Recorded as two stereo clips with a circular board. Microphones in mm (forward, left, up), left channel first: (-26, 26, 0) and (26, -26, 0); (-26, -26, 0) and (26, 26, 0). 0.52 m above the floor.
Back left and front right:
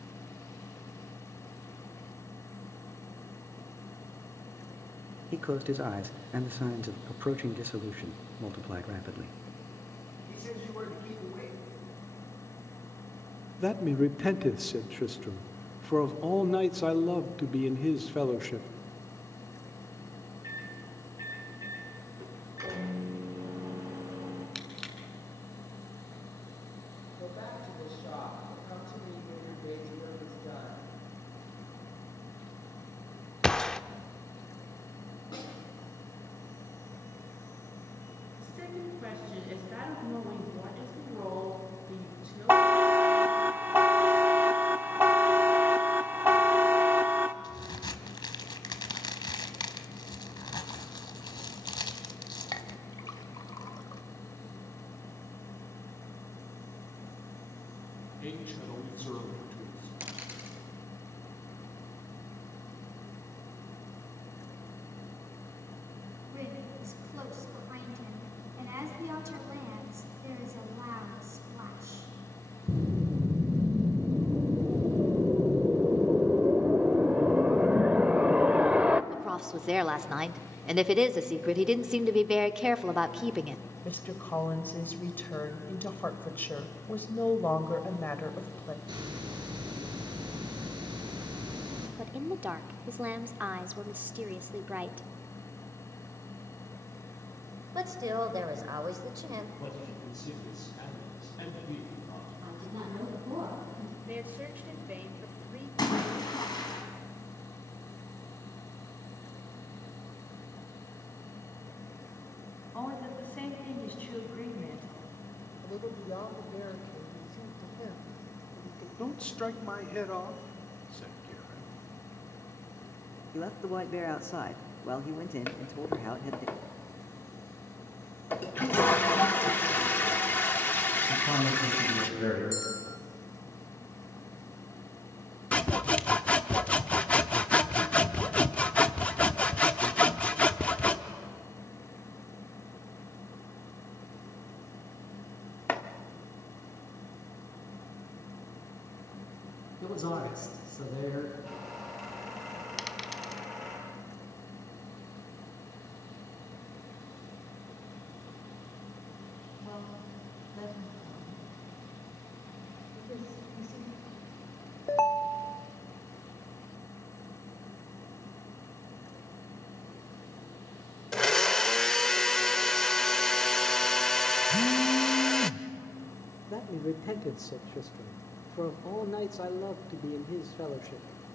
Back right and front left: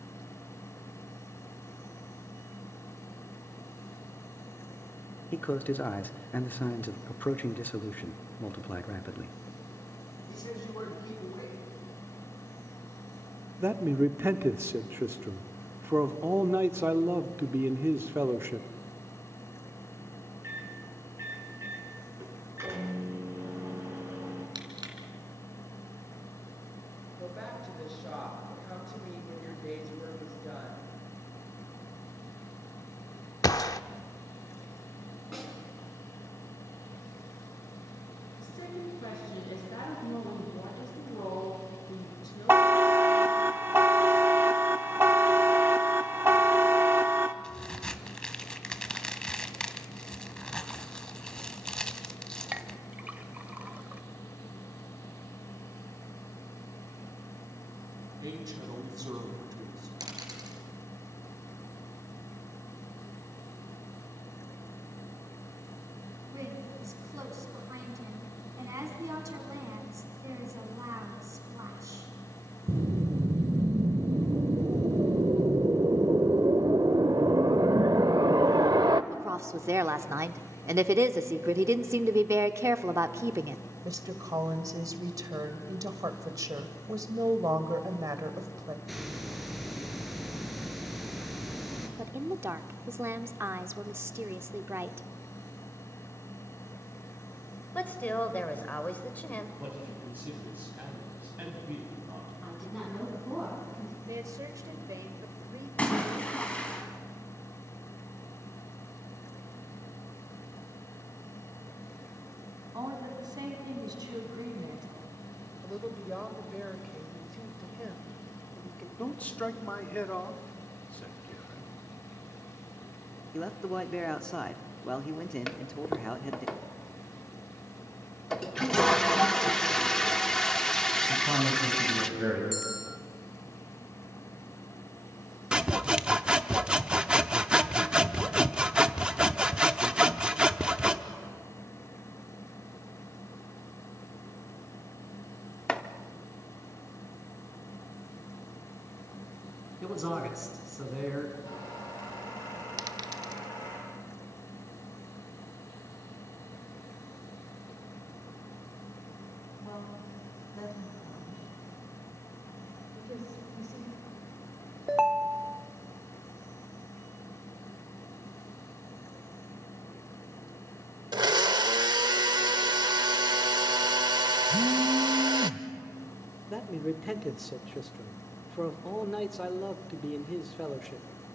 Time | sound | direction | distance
5.3 | a man speaking | 90° right | 0.9 m
10.3 | a man speaking | 160° right | 5.5 m
13.6 | a man speaking | 50° left | 0.9 m
20.4 | a microwave | 10° right | 5 m
24.6 | crushing | 50° left | 2.5 m
27.2 | a woman speaking | 135° left | 7 m
33.4 | a gunshot | 145° right | 0.5 m
35.3 | a snare drum | 135° left | 6.5 m
38.4 | a woman speaking | 120° right | 7 m
42.5 | a buzzer | 5° left | 0.7 m
47.4 | a crack | 145° left | 1.0 m
52.5 | a clink | 115° left | 1.0 m
58.2 | a man speaking | 70° left | 4.5 m
60.0 | a dropped coin | 20° left | 3.5 m
66.3 | a woman speaking | 5° left | 5 m
72.7 | a whoosh | 25° left | 0.7 m
79.1 | a woman speaking | 35° left | 0.9 m
83.8 | a woman speaking | 75° left | 1.9 m
88.8 | a hiss | 40° right | 4 m
92.0 | a woman speaking | 10° left | 1.0 m
97.8 | a woman speaking | 70° right | 1.8 m
99.6 | a man speaking | 110° left | 3.5 m
102.4 | a woman speaking | 45° right | 4.5 m
104.1 | a woman speaking | 20° left | 2 m
105.8 | a splash | 155° left | 3.5 m
112.7 | a woman speaking | 70° left | 4 m
115.6 | a woman speaking | 135° left | 2.5 m
119.0 | a man speaking | 175° right | 1.3 m
123.3 | a man speaking | 155° left | 0.8 m
125.5 | a toilet flushing | 150° left | 1.2 m
131.1 | a man speaking | 115° left | 3.5 m
132.5 | a bell | 130° left | 2 m
135.5 | sawing | 100° left | 0.7 m
145.7 | chopping | 165° left | 0.9 m
149.8 | a man speaking | 135° left | 4 m
151.4 | a squeak | 135° right | 9 m
152.8 | a dropped coin | 45° left | 0.7 m
159.6 | a woman speaking | straight behind | 4 m
162.9 | a woman speaking | 85° left | 7.5 m
164.9 | a ringtone | 120° left | 0.6 m
171.1 | a blender | 55° left | 0.5 m
174.5 | a phone buzzing | 100° left | 0.9 m
176.5 | a man speaking | 140° left | 1.1 m